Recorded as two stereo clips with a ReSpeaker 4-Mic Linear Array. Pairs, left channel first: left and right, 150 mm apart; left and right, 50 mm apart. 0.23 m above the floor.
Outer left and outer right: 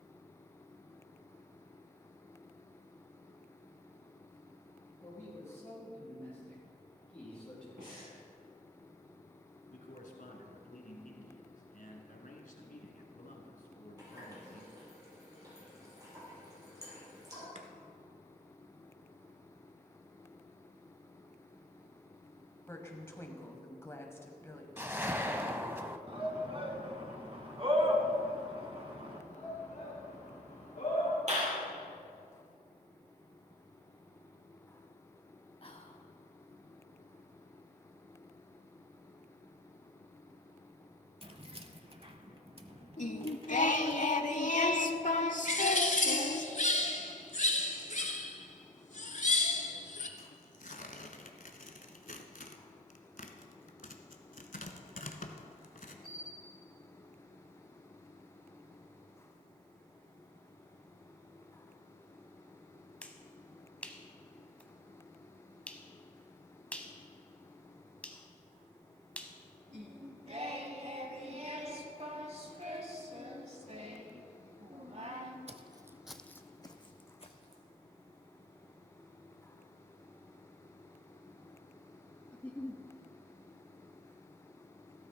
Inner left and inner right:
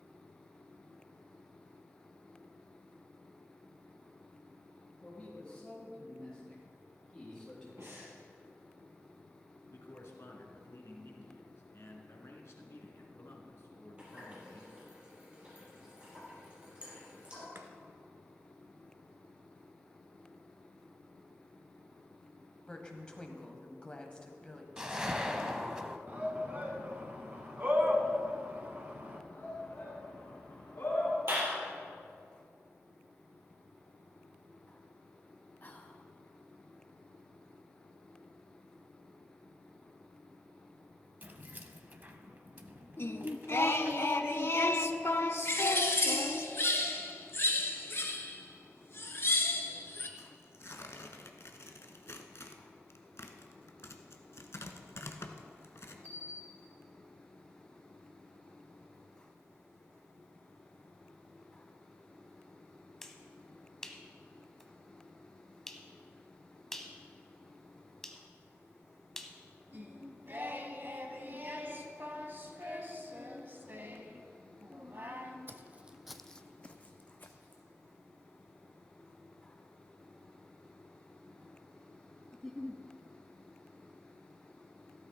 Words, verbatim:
For we were so domestic, he such a We corresponded with leading Indians and arranged to meet in Columbus for the Bertram twinkled and glanced at Billy. They have yes for sisters. Mm-hmm.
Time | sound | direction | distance
5.0 | a man speaking | 20° left (ahead or behind) | 4.5 m
7.8 | breathing | 75° right (ahead or behind) | 5 m
9.7 | a man speaking | 65° left (ahead or behind) | 2 m
14.0 | a running tap | 25° right (ahead or behind) | 4.5 m
17.6 | chopping | 55° right (ahead or behind) | 1.3 m
22.6 | a woman speaking | 20° left (ahead or behind) | 1.2 m
24.8 | a whoosh | 15° right (ahead or behind) | 0.7 m
26.1 | a shout | 40° right (ahead or behind) | 2 m
29.3 | a shout | 55° left (ahead or behind) | 3 m
31.3 | a clap | 50° right (ahead or behind) | 4 m
35.6 | whispering | 40° left (ahead or behind) | 1.3 m
41.2 | keys jangling | 40° right (ahead or behind) | 0.8 m
43.0 | singing | 60° left (ahead or behind) | 0.6 m
45.5 | a bird | 55° left (ahead or behind) | 0.9 m
50.2 | tearing paper | 65° left (ahead or behind) | 0.9 m
56.0 | a bell | 75° right (ahead or behind) | 5 m
63.0 | a finger snap | 10° left (ahead or behind) | 1.0 m
69.7 | singing | 45° right (ahead or behind) | 1.0 m
75.5 | footsteps | 50° right (ahead or behind) | 0.6 m
82.3 | a giggle | 10° left (ahead or behind) | 0.7 m